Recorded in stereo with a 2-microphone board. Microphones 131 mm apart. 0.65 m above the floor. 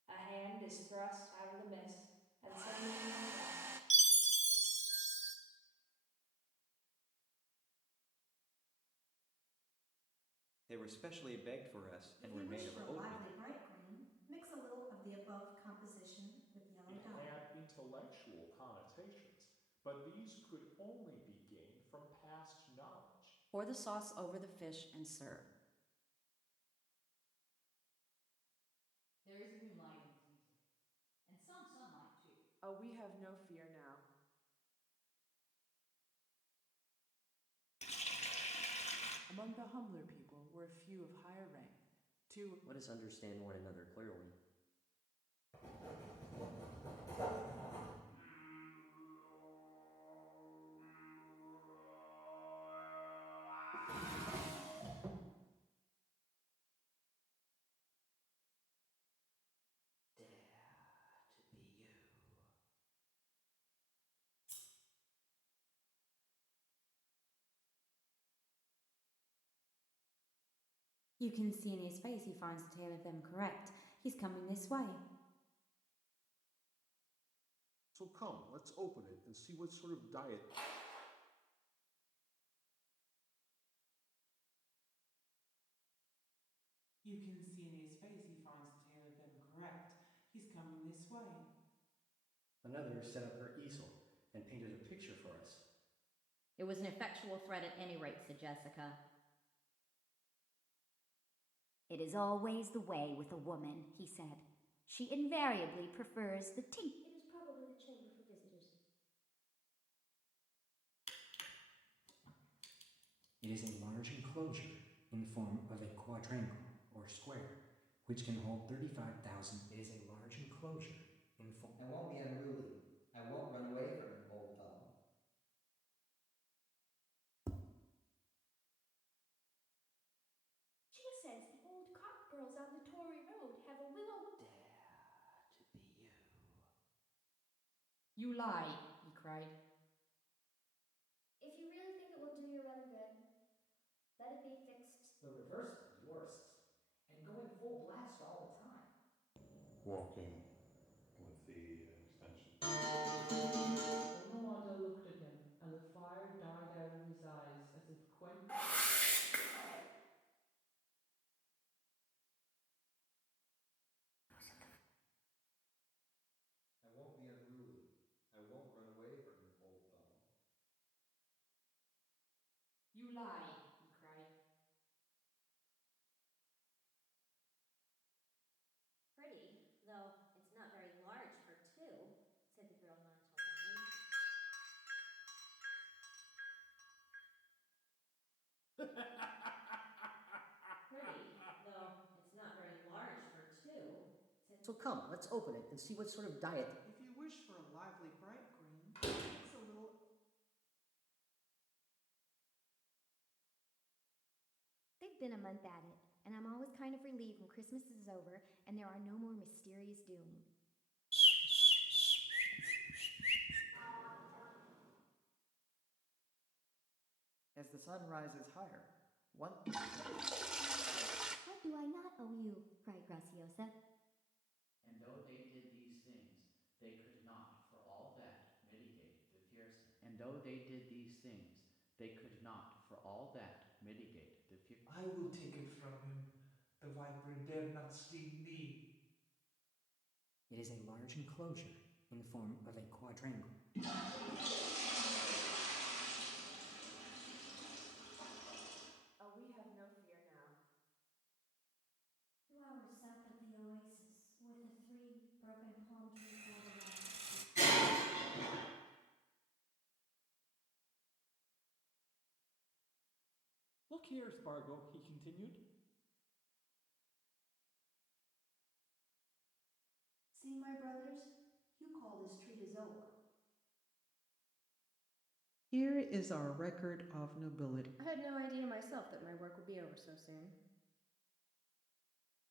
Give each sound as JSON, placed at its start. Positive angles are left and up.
{"t": 0.1, "sound": "a woman speaking", "side_deg": -55, "distance_m": 2.5}
{"t": 2.5, "sound": "a hair dryer", "side_deg": -15, "distance_m": 0.6}
{"t": 3.9, "sound": "a chime", "side_deg": -60, "distance_m": 0.6}
{"t": 10.7, "sound": "a man speaking", "side_deg": -5, "distance_m": 1.0}
{"t": 12.2, "sound": "a woman speaking", "side_deg": -25, "distance_m": 5.0}
{"t": 16.9, "sound": "a man speaking", "side_deg": 30, "distance_m": 1.3}
{"t": 23.5, "sound": "a woman speaking", "side_deg": 5, "distance_m": 0.8}
{"t": 29.2, "sound": "a woman speaking", "side_deg": 70, "distance_m": 3.5}
{"t": 32.6, "sound": "a woman speaking", "side_deg": 0, "distance_m": 1.0}
{"t": 37.8, "sound": "a running tap", "side_deg": 55, "distance_m": 0.7}
{"t": 39.3, "sound": "a woman speaking", "side_deg": -20, "distance_m": 0.9}
{"t": 42.7, "sound": "a man speaking", "side_deg": 25, "distance_m": 0.7}
{"t": 45.5, "sound": "writing", "side_deg": 25, "distance_m": 5.5}
{"t": 48.0, "sound": "singing", "side_deg": 60, "distance_m": 3.0}
{"t": 53.7, "sound": "a drawer", "side_deg": -25, "distance_m": 1.9}
{"t": 60.2, "sound": "whispering", "side_deg": 5, "distance_m": 3.5}
{"t": 64.5, "sound": "scissors", "side_deg": 60, "distance_m": 4.0}
{"t": 71.2, "sound": "a woman speaking", "side_deg": 25, "distance_m": 0.7}
{"t": 78.0, "sound": "a man speaking", "side_deg": -25, "distance_m": 0.7}
{"t": 80.5, "sound": "a splash", "side_deg": 35, "distance_m": 2.5}
{"t": 87.0, "sound": "a woman speaking", "side_deg": 70, "distance_m": 4.0}
{"t": 92.6, "sound": "a man speaking", "side_deg": -30, "distance_m": 1.3}
{"t": 96.6, "sound": "a woman speaking", "side_deg": -10, "distance_m": 0.6}
{"t": 101.9, "sound": "a woman speaking", "side_deg": 15, "distance_m": 0.5}
{"t": 107.0, "sound": "a woman speaking", "side_deg": 50, "distance_m": 2.5}
{"t": 111.1, "sound": "crushing", "side_deg": 55, "distance_m": 1.2}
{"t": 113.4, "sound": "a man speaking", "side_deg": -35, "distance_m": 1.4}
{"t": 119.7, "sound": "a man speaking", "side_deg": 20, "distance_m": 1.9}
{"t": 121.8, "sound": "a man speaking", "side_deg": 75, "distance_m": 4.5}
{"t": 127.5, "sound": "tapping", "side_deg": -20, "distance_m": 0.8}
{"t": 130.9, "sound": "a woman speaking", "side_deg": 10, "distance_m": 2.5}
{"t": 134.4, "sound": "whispering", "side_deg": -30, "distance_m": 0.9}
{"t": 138.2, "sound": "a woman speaking", "side_deg": 25, "distance_m": 1.0}
{"t": 141.4, "sound": "a woman speaking", "side_deg": 75, "distance_m": 3.0}
{"t": 145.2, "sound": "a man speaking", "side_deg": 75, "distance_m": 5.0}
{"t": 149.4, "sound": "footsteps", "side_deg": 45, "distance_m": 0.8}
{"t": 152.6, "sound": "a guitar", "side_deg": 45, "distance_m": 3.5}
{"t": 154.1, "sound": "a woman speaking", "side_deg": 30, "distance_m": 2.5}
{"t": 158.5, "sound": "a whoosh", "side_deg": 15, "distance_m": 2.0}
{"t": 164.3, "sound": "whispering", "side_deg": 15, "distance_m": 0.7}
{"t": 166.8, "sound": "a man speaking", "side_deg": 40, "distance_m": 3.5}
{"t": 172.9, "sound": "a woman speaking", "side_deg": 15, "distance_m": 6.0}
{"t": 179.2, "sound": "a woman speaking", "side_deg": -20, "distance_m": 2.0}
{"t": 183.4, "sound": "a doorbell", "side_deg": -20, "distance_m": 1.1}
{"t": 188.8, "sound": "laughter", "side_deg": 40, "distance_m": 0.8}
{"t": 190.9, "sound": "a woman speaking", "side_deg": 75, "distance_m": 5.0}
{"t": 194.6, "sound": "a man speaking", "side_deg": -25, "distance_m": 0.7}
{"t": 196.8, "sound": "a woman speaking", "side_deg": 5, "distance_m": 1.3}
{"t": 198.9, "sound": "a door slam", "side_deg": 50, "distance_m": 1.8}
{"t": 205.0, "sound": "a woman speaking", "side_deg": 5, "distance_m": 0.5}
{"t": 211.1, "sound": "a bird", "side_deg": 50, "distance_m": 0.7}
{"t": 213.7, "sound": "a sliding door", "side_deg": -30, "distance_m": 2.0}
{"t": 217.6, "sound": "a man speaking", "side_deg": -15, "distance_m": 0.7}
{"t": 219.7, "sound": "a toilet flushing", "side_deg": -5, "distance_m": 0.6}
{"t": 221.5, "sound": "a woman speaking", "side_deg": -20, "distance_m": 0.6}
{"t": 224.8, "sound": "a man speaking", "side_deg": 40, "distance_m": 3.5}
{"t": 230.0, "sound": "a man speaking", "side_deg": 10, "distance_m": 0.8}
{"t": 234.9, "sound": "a woman speaking", "side_deg": 25, "distance_m": 4.0}
{"t": 240.5, "sound": "a man speaking", "side_deg": 25, "distance_m": 0.8}
{"t": 243.8, "sound": "a toilet flushing", "side_deg": 65, "distance_m": 3.0}
{"t": 249.2, "sound": "a woman speaking", "side_deg": -25, "distance_m": 2.0}
{"t": 252.5, "sound": "a woman speaking", "side_deg": 65, "distance_m": 3.5}
{"t": 256.2, "sound": "a hiss", "side_deg": -45, "distance_m": 0.6}
{"t": 257.6, "sound": "breaking glass", "side_deg": 70, "distance_m": 6.0}
{"t": 263.9, "sound": "a man speaking", "side_deg": 45, "distance_m": 0.9}
{"t": 270.3, "sound": "a woman speaking", "side_deg": -20, "distance_m": 4.5}
{"t": 275.7, "sound": "a woman speaking", "side_deg": 5, "distance_m": 0.6}
{"t": 278.0, "sound": "a woman speaking", "side_deg": -30, "distance_m": 0.8}